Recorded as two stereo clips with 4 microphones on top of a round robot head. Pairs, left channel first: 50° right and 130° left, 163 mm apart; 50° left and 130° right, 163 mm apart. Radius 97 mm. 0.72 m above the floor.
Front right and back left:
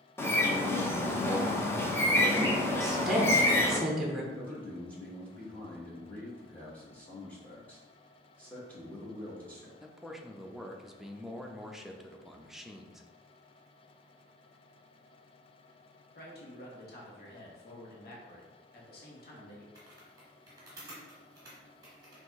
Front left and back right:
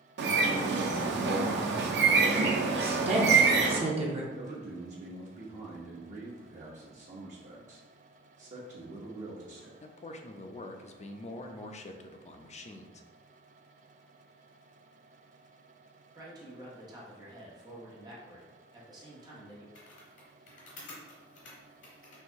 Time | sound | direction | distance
0.2 | a bird | 125° right | 0.7 m
2.8 | a woman speaking | 145° right | 0.8 m
4.3 | a man speaking | 125° right | 1.0 m
9.8 | a man speaking | 45° left | 0.5 m
16.1 | a man speaking | 65° right | 1.3 m
19.8 | typing on a keyboard | 60° left | 1.1 m